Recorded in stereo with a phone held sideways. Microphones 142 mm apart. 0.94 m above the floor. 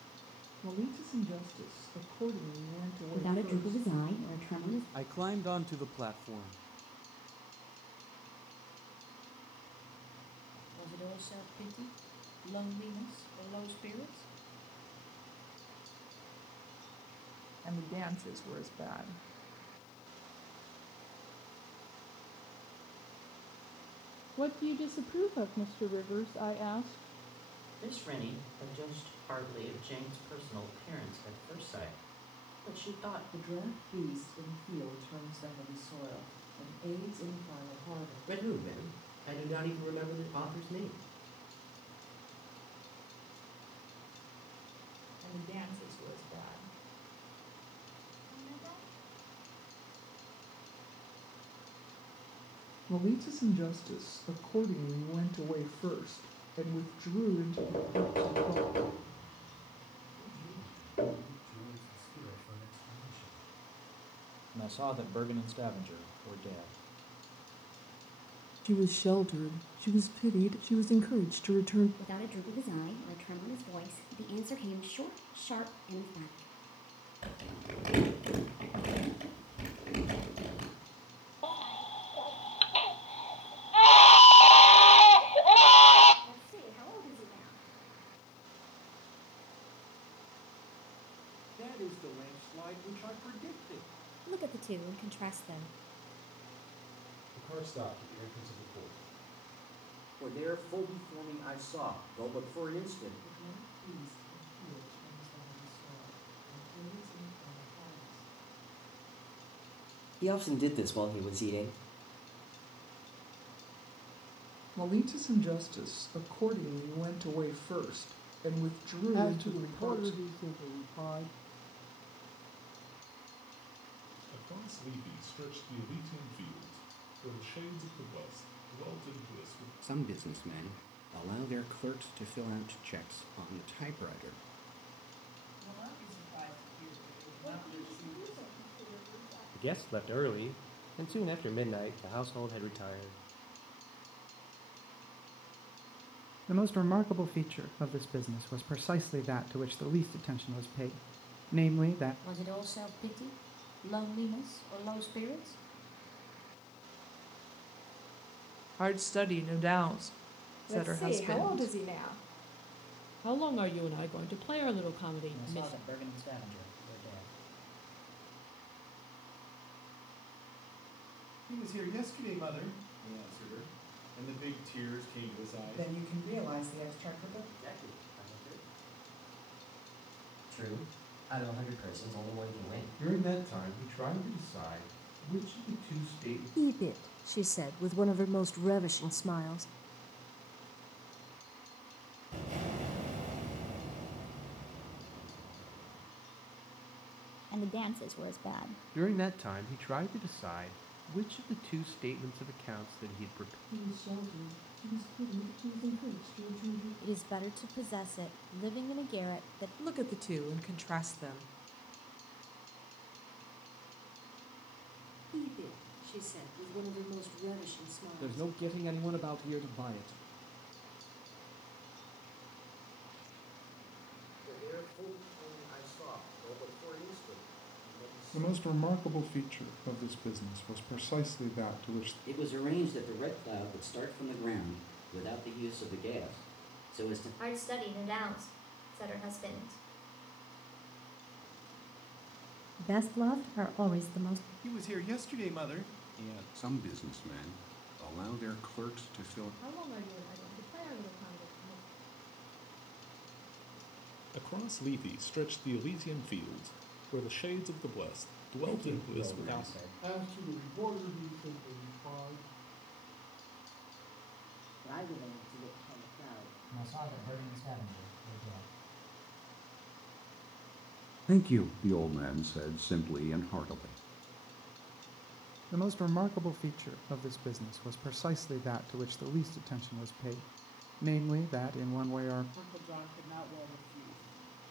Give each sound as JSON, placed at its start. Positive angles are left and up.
{"t": 0.6, "sound": "a woman speaking", "side_deg": -35, "distance_m": 1.2}
{"t": 3.1, "sound": "a woman speaking", "side_deg": 55, "distance_m": 1.2}
{"t": 4.9, "sound": "a man speaking", "side_deg": -25, "distance_m": 0.6}
{"t": 10.8, "sound": "a woman speaking", "side_deg": 70, "distance_m": 1.4}
{"t": 17.6, "sound": "a woman speaking", "side_deg": -25, "distance_m": 1.0}
{"t": 24.4, "sound": "a woman speaking", "side_deg": 40, "distance_m": 0.6}
{"t": 27.8, "sound": "a woman speaking", "side_deg": -10, "distance_m": 4.5}
{"t": 33.3, "sound": "a woman speaking", "side_deg": -20, "distance_m": 2.0}
{"t": 38.3, "sound": "a man speaking", "side_deg": -55, "distance_m": 3.5}
{"t": 45.2, "sound": "a woman speaking", "side_deg": -55, "distance_m": 3.5}
{"t": 48.3, "sound": "a woman speaking", "side_deg": -20, "distance_m": 5.5}
{"t": 52.9, "sound": "a woman speaking", "side_deg": 30, "distance_m": 1.0}
{"t": 57.6, "sound": "knocking", "side_deg": 85, "distance_m": 2.5}
{"t": 60.2, "sound": "a man speaking", "side_deg": -25, "distance_m": 5.5}
{"t": 64.5, "sound": "a man speaking", "side_deg": -40, "distance_m": 1.3}
{"t": 68.7, "sound": "a woman speaking", "side_deg": 15, "distance_m": 0.7}
{"t": 72.0, "sound": "a woman speaking", "side_deg": 65, "distance_m": 1.4}
{"t": 77.2, "sound": "crumpling", "side_deg": -70, "distance_m": 5.0}
{"t": 81.4, "sound": "a baby crying", "side_deg": 50, "distance_m": 0.5}
{"t": 86.2, "sound": "a woman speaking", "side_deg": 15, "distance_m": 1.9}
{"t": 91.6, "sound": "a man speaking", "side_deg": 10, "distance_m": 2.5}
{"t": 94.3, "sound": "a woman speaking", "side_deg": -50, "distance_m": 0.9}
{"t": 97.4, "sound": "a man speaking", "side_deg": -35, "distance_m": 4.0}
{"t": 100.2, "sound": "a man speaking", "side_deg": -20, "distance_m": 3.0}
{"t": 103.2, "sound": "a woman speaking", "side_deg": -25, "distance_m": 5.5}
{"t": 110.2, "sound": "a man speaking", "side_deg": 45, "distance_m": 1.4}
{"t": 114.8, "sound": "a woman speaking", "side_deg": -35, "distance_m": 1.5}
{"t": 119.1, "sound": "a man speaking", "side_deg": 30, "distance_m": 0.9}
{"t": 124.3, "sound": "a man speaking", "side_deg": -70, "distance_m": 4.0}
{"t": 129.8, "sound": "a man speaking", "side_deg": -65, "distance_m": 0.9}
{"t": 135.6, "sound": "a woman speaking", "side_deg": -70, "distance_m": 5.0}
{"t": 137.4, "sound": "a woman speaking", "side_deg": 45, "distance_m": 3.0}
{"t": 139.6, "sound": "a man speaking", "side_deg": 35, "distance_m": 0.9}
{"t": 146.5, "sound": "a man speaking", "side_deg": -10, "distance_m": 0.6}
{"t": 152.2, "sound": "a woman speaking", "side_deg": 25, "distance_m": 1.9}
{"t": 158.8, "sound": "a woman speaking", "side_deg": 0, "distance_m": 0.9}
{"t": 160.7, "sound": "a woman speaking", "side_deg": 45, "distance_m": 1.3}
{"t": 163.2, "sound": "a woman speaking", "side_deg": 50, "distance_m": 0.8}
{"t": 165.3, "sound": "a man speaking", "side_deg": 70, "distance_m": 1.8}
{"t": 171.5, "sound": "a man speaking", "side_deg": -25, "distance_m": 5.0}
{"t": 175.6, "sound": "a woman speaking", "side_deg": -40, "distance_m": 3.5}
{"t": 177.5, "sound": "a man speaking", "side_deg": -10, "distance_m": 2.5}
{"t": 180.5, "sound": "a man speaking", "side_deg": -25, "distance_m": 5.5}
{"t": 183.0, "sound": "a man speaking", "side_deg": 15, "distance_m": 3.5}
{"t": 186.6, "sound": "a woman speaking", "side_deg": 20, "distance_m": 0.5}
{"t": 192.3, "sound": "an explosion", "side_deg": -60, "distance_m": 2.0}
{"t": 197.5, "sound": "a woman speaking", "side_deg": 40, "distance_m": 0.5}
{"t": 198.9, "sound": "a man speaking", "side_deg": -10, "distance_m": 0.9}
{"t": 203.7, "sound": "a woman speaking", "side_deg": -65, "distance_m": 1.7}
{"t": 207.0, "sound": "a woman speaking", "side_deg": 30, "distance_m": 0.6}
{"t": 209.8, "sound": "a woman speaking", "side_deg": 0, "distance_m": 0.8}
{"t": 215.3, "sound": "a woman speaking", "side_deg": -75, "distance_m": 1.9}
{"t": 218.2, "sound": "a man speaking", "side_deg": -30, "distance_m": 0.8}
{"t": 224.5, "sound": "a man speaking", "side_deg": 30, "distance_m": 4.0}
{"t": 228.3, "sound": "a man speaking", "side_deg": 65, "distance_m": 1.1}
{"t": 232.3, "sound": "a man speaking", "side_deg": 60, "distance_m": 3.0}
{"t": 237.4, "sound": "a woman speaking", "side_deg": 0, "distance_m": 4.5}
{"t": 242.8, "sound": "a woman speaking", "side_deg": -15, "distance_m": 1.0}
{"t": 244.6, "sound": "a man speaking", "side_deg": 0, "distance_m": 1.1}
{"t": 246.6, "sound": "a man speaking", "side_deg": 5, "distance_m": 1.3}
{"t": 249.6, "sound": "a woman speaking", "side_deg": -25, "distance_m": 1.4}
{"t": 254.3, "sound": "a man speaking", "side_deg": 65, "distance_m": 0.8}
{"t": 258.6, "sound": "a man speaking", "side_deg": -65, "distance_m": 4.0}
{"t": 260.0, "sound": "a man speaking", "side_deg": -50, "distance_m": 4.0}
{"t": 264.8, "sound": "a man speaking", "side_deg": 30, "distance_m": 1.6}
{"t": 266.7, "sound": "a man speaking", "side_deg": -30, "distance_m": 6.0}
{"t": 271.3, "sound": "a man speaking", "side_deg": 15, "distance_m": 0.8}
{"t": 275.7, "sound": "a man speaking", "side_deg": -25, "distance_m": 0.6}
{"t": 282.6, "sound": "a woman speaking", "side_deg": -60, "distance_m": 2.0}